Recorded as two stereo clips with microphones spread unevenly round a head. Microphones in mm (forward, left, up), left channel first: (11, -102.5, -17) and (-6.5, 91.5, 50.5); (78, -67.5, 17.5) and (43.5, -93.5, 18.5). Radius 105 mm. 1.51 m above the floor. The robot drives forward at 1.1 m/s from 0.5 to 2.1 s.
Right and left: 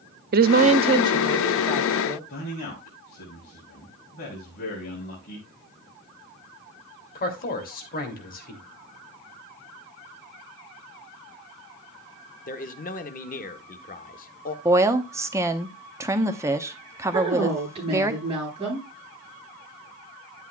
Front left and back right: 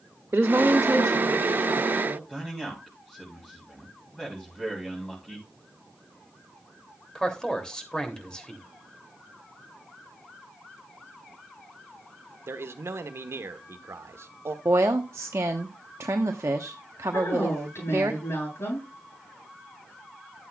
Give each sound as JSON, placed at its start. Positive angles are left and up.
{"t": 0.3, "sound": "a woman speaking", "azimuth_deg": 140, "distance_m": 0.5}
{"t": 2.3, "sound": "a man speaking", "azimuth_deg": -40, "distance_m": 4.0}
{"t": 7.2, "sound": "a man speaking", "azimuth_deg": -35, "distance_m": 3.0}
{"t": 12.5, "sound": "a man speaking", "azimuth_deg": -130, "distance_m": 1.2}
{"t": 14.7, "sound": "a woman speaking", "azimuth_deg": 165, "distance_m": 1.0}
{"t": 17.1, "sound": "a woman speaking", "azimuth_deg": 30, "distance_m": 9.0}